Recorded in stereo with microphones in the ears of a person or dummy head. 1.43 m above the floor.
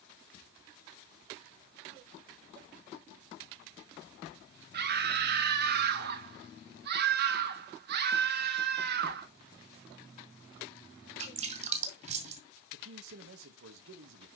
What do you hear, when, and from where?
4.7 s a scream: 65° right (ahead or behind), 1.4 m
11.2 s dripping: 45° right (ahead or behind), 2.5 m
12.7 s a man speaking: 80° right, 1.4 m